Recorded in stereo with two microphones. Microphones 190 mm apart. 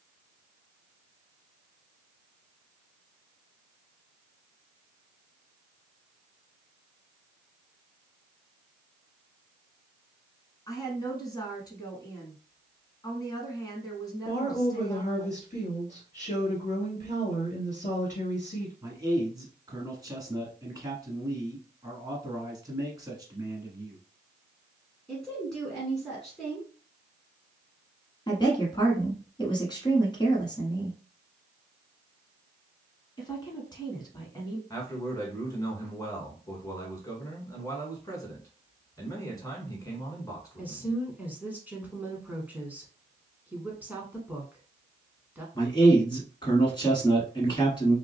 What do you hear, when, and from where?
10.7 s a woman speaking: 20° left (ahead or behind), 1.1 m
14.2 s a woman speaking: 40° left (ahead or behind), 2 m
18.8 s a man speaking: 20° right (ahead or behind), 1.1 m
25.1 s a woman speaking: centre (ahead or behind), 1.3 m
28.3 s a woman speaking: 25° left (ahead or behind), 1.2 m
33.2 s a woman speaking: 20° left (ahead or behind), 1.2 m
34.7 s a man speaking: 20° left (ahead or behind), 1.4 m
40.6 s a woman speaking: 10° right (ahead or behind), 1.1 m
45.5 s a man speaking: 25° left (ahead or behind), 1.4 m